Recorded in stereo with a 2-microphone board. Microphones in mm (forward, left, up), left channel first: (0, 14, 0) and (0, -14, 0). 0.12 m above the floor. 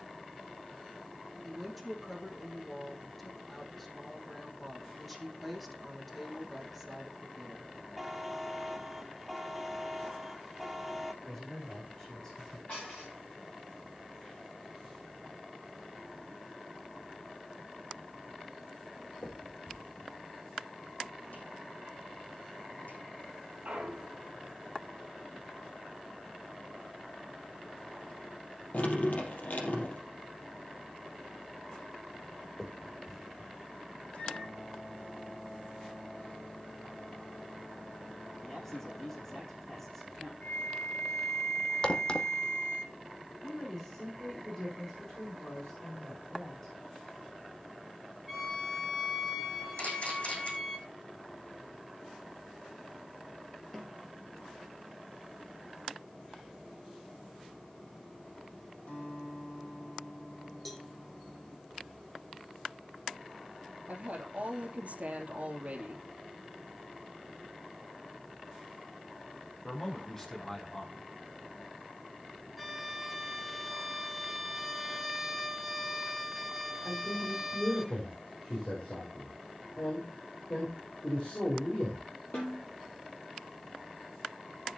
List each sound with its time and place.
1.4 s a woman speaking: 10° left (ahead or behind), 4.5 m
8.0 s a buzzer: centre (ahead or behind), 1.4 m
11.2 s a man speaking: 25° left (ahead or behind), 7.5 m
12.7 s dishes clattering: 50° left (ahead or behind), 8 m
19.2 s a finger snap: 65° left (ahead or behind), 5.5 m
23.6 s a clunk: 45° right (ahead or behind), 3 m
28.7 s dripping: 65° left (ahead or behind), 3.5 m
32.6 s a finger snap: 5° left (ahead or behind), 2.5 m
34.1 s a microwave: 50° left (ahead or behind), 3 m
38.4 s a man speaking: 20° left (ahead or behind), 6 m
40.4 s a flute: 60° left (ahead or behind), 3 m
41.8 s a crack: 40° left (ahead or behind), 0.9 m
43.4 s a woman speaking: 25° left (ahead or behind), 9 m
48.3 s a violin: 10° left (ahead or behind), 3.5 m
49.8 s a camera shutter: 55° left (ahead or behind), 4.5 m
53.7 s a snare drum: 15° left (ahead or behind), 2.5 m
58.9 s a guitar: 60° left (ahead or behind), 4 m
60.6 s a cowbell: 5° right (ahead or behind), 1.6 m
63.9 s a woman speaking: 55° right (ahead or behind), 3 m
69.6 s a man speaking: 20° left (ahead or behind), 4.5 m
72.6 s a violin: centre (ahead or behind), 1.2 m
76.8 s a man speaking: 45° left (ahead or behind), 7 m
82.3 s a snare drum: 60° left (ahead or behind), 7 m